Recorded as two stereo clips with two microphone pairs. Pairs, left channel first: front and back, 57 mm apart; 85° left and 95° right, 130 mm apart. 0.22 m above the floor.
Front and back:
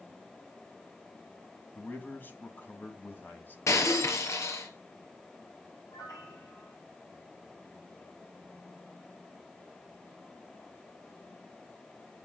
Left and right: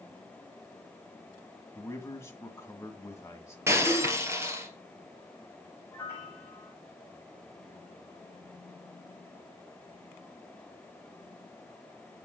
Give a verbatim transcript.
The rivers were covered with ice.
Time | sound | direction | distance
1.8 | a man speaking | 25° left | 2 m
3.7 | breaking glass | 30° right | 2.5 m
5.9 | a piano | 10° left | 7.5 m